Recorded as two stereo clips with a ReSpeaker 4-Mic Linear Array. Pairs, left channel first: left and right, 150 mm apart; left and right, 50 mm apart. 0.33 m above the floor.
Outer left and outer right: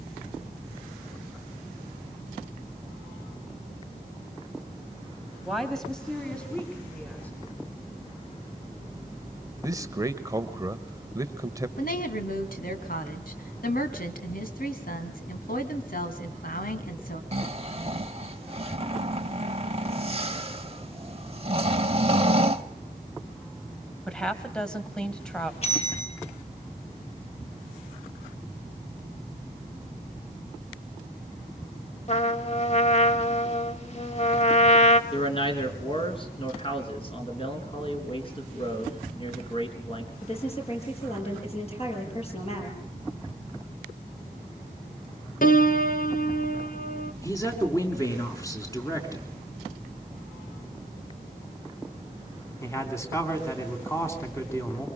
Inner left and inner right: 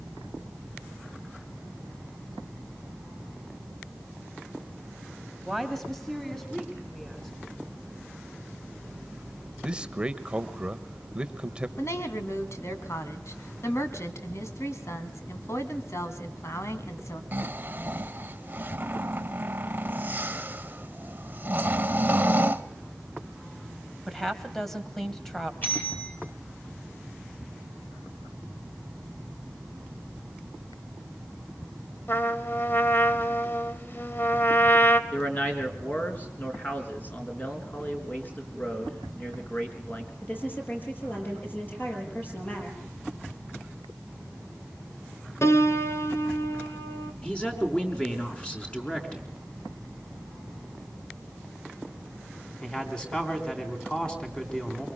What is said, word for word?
Why this mysterious week, we ask? This great conqueror lived contempt. When they had removed to their cottage, the merchant and his three sons employed themselves in plowing and sowing. Put half a dozen cleaned trout. There were neither oars nor houses on the melancholy waste of road near the great blank. The business that brings me to London is an entirely personal matter. He's at the wind vane offices directing. He had discovered that it would cost a good deal more.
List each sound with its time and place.
5.5 s a woman speaking: centre (ahead or behind), 1.8 m; by 7.4 s 10° left (ahead or behind), 3.5 m
9.6 s a man speaking: 20° right (ahead or behind), 1.1 m
11.8 s a woman speaking: 70° left (ahead or behind), 2 m
17.3 s snoring: 40° right (ahead or behind), 0.9 m
24.1 s a woman speaking: 5° left (ahead or behind), 2 m
25.6 s a bell: 40° left (ahead or behind), 6.5 m
32.1 s a trumpet: 45° left (ahead or behind), 1.0 m
35.1 s a man speaking: 35° left (ahead or behind), 3.5 m
40.2 s a woman speaking: 40° left (ahead or behind), 6.5 m
45.4 s a piano: 65° left (ahead or behind), 1.1 m
47.2 s a man speaking: 20° left (ahead or behind), 4 m
52.6 s a man speaking: 20° left (ahead or behind), 3.5 m